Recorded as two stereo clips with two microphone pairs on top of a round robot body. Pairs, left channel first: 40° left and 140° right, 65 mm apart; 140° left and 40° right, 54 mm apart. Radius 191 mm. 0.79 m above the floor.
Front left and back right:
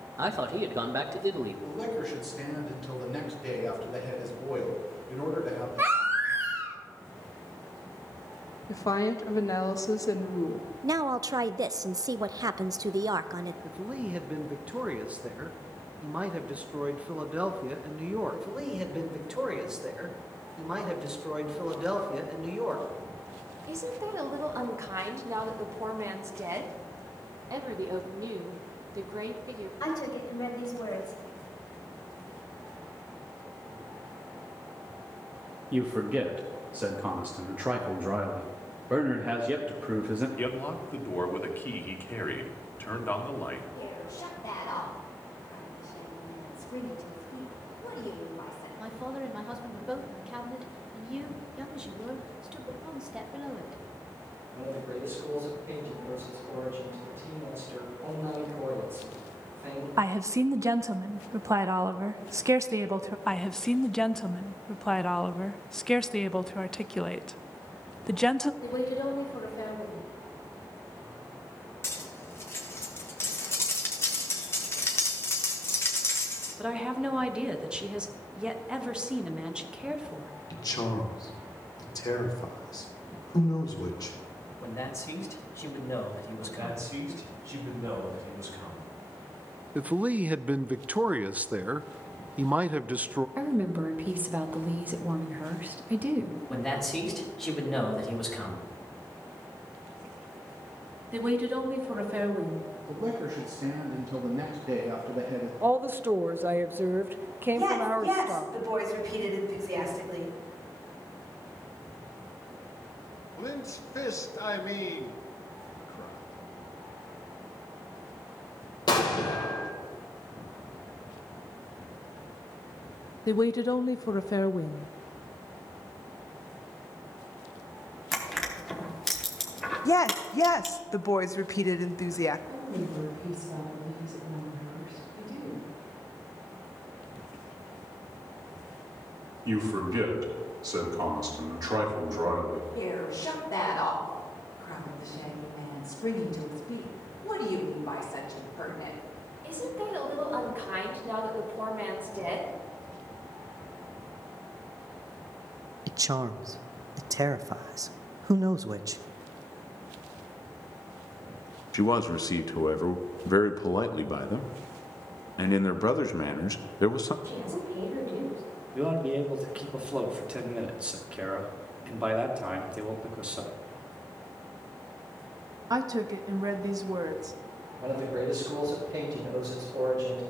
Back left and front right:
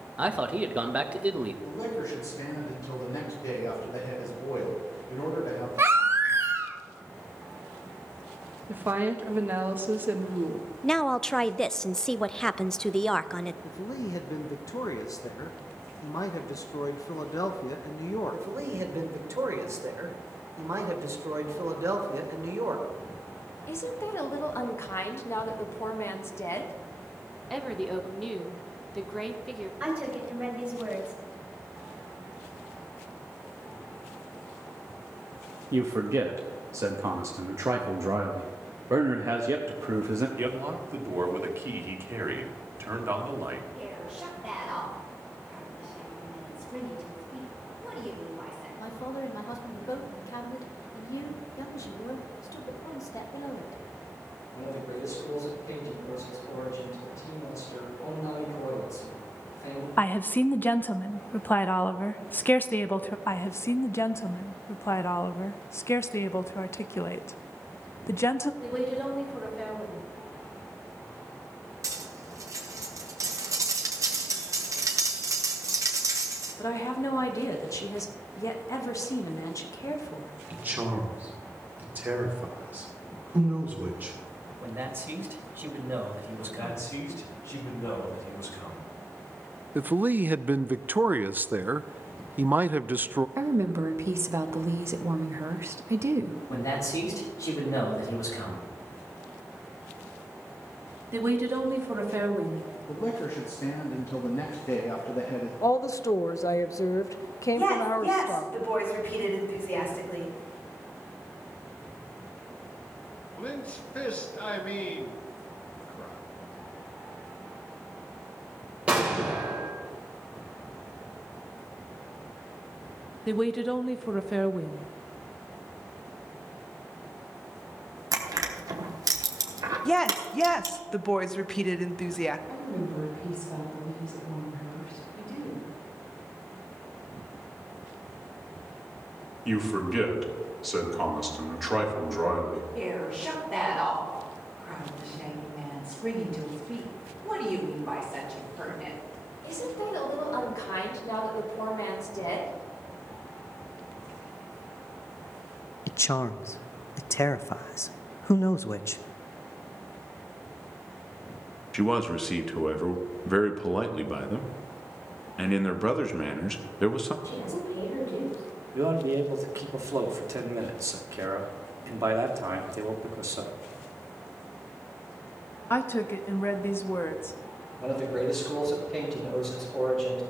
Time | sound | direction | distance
0.2 | a man speaking | 100° right | 1.3 m
1.6 | a man speaking | 125° left | 5.5 m
5.8 | a baby crying | 85° right | 0.9 m
8.7 | a woman speaking | 10° left | 1.2 m
10.8 | a woman speaking | 135° right | 0.6 m
13.6 | a man speaking | 145° left | 0.8 m
18.3 | a man speaking | 60° right | 2 m
23.7 | a woman speaking | straight behind | 1.7 m
27.5 | a woman speaking | 130° right | 1.3 m
29.8 | a woman speaking | 35° left | 3.5 m
35.7 | a man speaking | 75° right | 1.0 m
40.4 | a man speaking | 10° right | 1.8 m
43.8 | a woman speaking | 55° left | 3.5 m
48.8 | a woman speaking | 140° left | 2 m
54.5 | a man speaking | 165° left | 5.5 m
60.0 | a woman speaking | 165° right | 0.9 m
63.3 | a woman speaking | 110° left | 0.6 m
68.6 | a woman speaking | 60° left | 4.5 m
71.8 | cutlery clinking | 15° right | 1.2 m
76.6 | a woman speaking | 140° left | 1.6 m
80.5 | a man speaking | 20° left | 2.5 m
84.6 | a man speaking | 5° left | 2.5 m
86.4 | a man speaking | straight behind | 5 m
89.8 | a man speaking | 75° right | 0.6 m
93.4 | a woman speaking | 75° right | 1.0 m
96.5 | a man speaking | 120° left | 3.5 m
101.1 | a woman speaking | 80° right | 2.5 m
102.9 | a man speaking | 175° right | 1.5 m
105.6 | a woman speaking | 160° left | 0.8 m
107.5 | a woman speaking | 165° right | 5.5 m
113.4 | a man speaking | 70° left | 1.4 m
118.9 | an explosion | 35° left | 0.9 m
123.3 | a woman speaking | 50° left | 0.5 m
128.1 | crushing | 50° right | 1.1 m
129.8 | a woman speaking | 55° left | 0.7 m
132.5 | a woman speaking | 160° right | 5.5 m
139.4 | a man speaking | 125° right | 3.5 m
142.8 | a woman speaking | 60° left | 4.5 m
149.4 | a woman speaking | 155° left | 4 m
155.9 | a man speaking | 175° right | 0.6 m
161.7 | a man speaking | 55° left | 0.9 m
167.2 | a woman speaking | 170° left | 6.5 m
168.7 | a man speaking | 70° right | 2 m
175.7 | a woman speaking | 170° right | 1.1 m
177.8 | a man speaking | 135° right | 5.5 m